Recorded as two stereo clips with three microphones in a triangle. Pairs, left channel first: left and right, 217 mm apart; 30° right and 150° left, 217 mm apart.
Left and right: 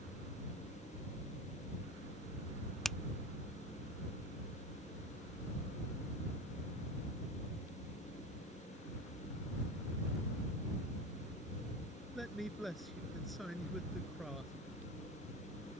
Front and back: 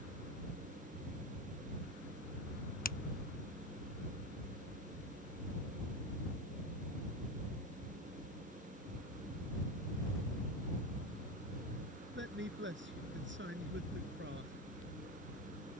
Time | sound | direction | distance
2.9 | a finger snap | straight ahead | ?
12.1 | a man speaking | straight behind | ?